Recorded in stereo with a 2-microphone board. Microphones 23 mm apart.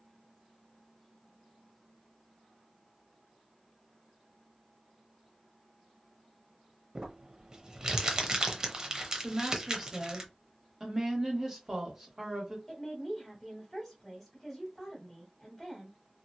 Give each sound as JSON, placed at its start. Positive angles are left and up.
{"t": 7.0, "sound": "crumpling", "side_deg": -30, "distance_m": 0.7}
{"t": 9.2, "sound": "a woman speaking", "side_deg": -15, "distance_m": 1.4}
{"t": 12.7, "sound": "a woman speaking", "side_deg": 5, "distance_m": 1.6}